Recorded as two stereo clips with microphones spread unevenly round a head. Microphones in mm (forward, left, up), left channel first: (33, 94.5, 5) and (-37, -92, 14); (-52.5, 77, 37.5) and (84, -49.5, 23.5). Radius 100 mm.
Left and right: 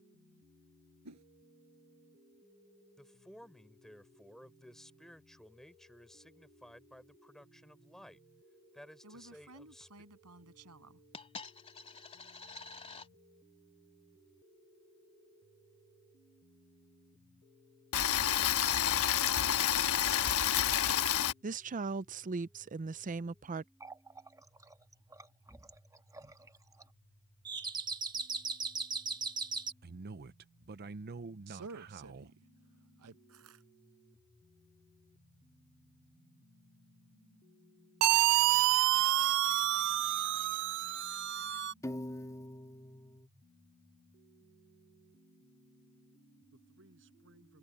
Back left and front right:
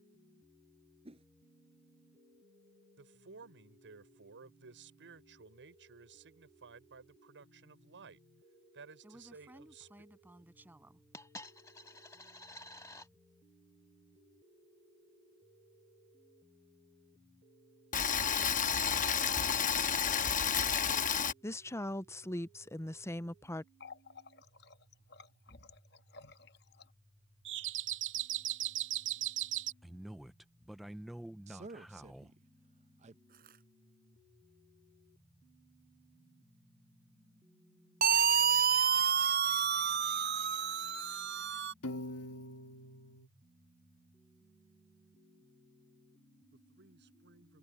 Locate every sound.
1.1 s a whoosh: 105° right
3.0 s a man speaking: 20° right
9.0 s a woman speaking: 125° right
11.1 s a dropped coin: 95° left
17.9 s boiling: 90° left
21.4 s a woman speaking: 145° right
23.8 s a running tap: 175° left
27.4 s a doorbell: 40° right
29.8 s a man speaking: 130° right
31.5 s a man speaking: 100° right
33.3 s crushing: 90° right
38.0 s a siren: 90° right; by 41.7 s 75° right
41.8 s a piano: 145° left
46.5 s a man speaking: 80° right